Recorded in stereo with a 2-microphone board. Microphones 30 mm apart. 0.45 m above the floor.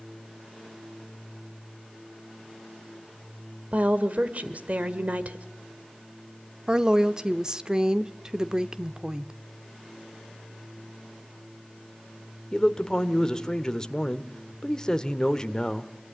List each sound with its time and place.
3.7 s a woman speaking: 50° right (ahead or behind), 1.6 m
6.7 s a woman speaking: 25° right (ahead or behind), 0.8 m
12.5 s a man speaking: 20° left (ahead or behind), 1.2 m